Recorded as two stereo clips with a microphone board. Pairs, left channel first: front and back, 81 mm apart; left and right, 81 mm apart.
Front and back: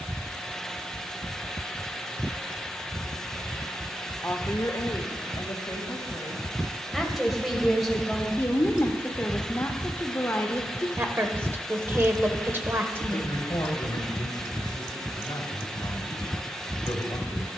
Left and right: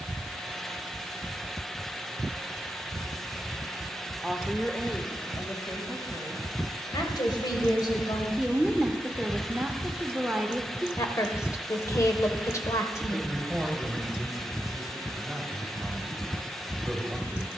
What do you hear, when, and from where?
4.2 s a woman speaking: 20° right, 0.9 m; by 6.8 s 40° left, 3.5 m
6.9 s a woman speaking: 90° left, 2.5 m
8.4 s a woman speaking: 15° right, 1.0 m
11.0 s a woman speaking: 125° left, 1.4 m
13.1 s a man speaking: 5° right, 2 m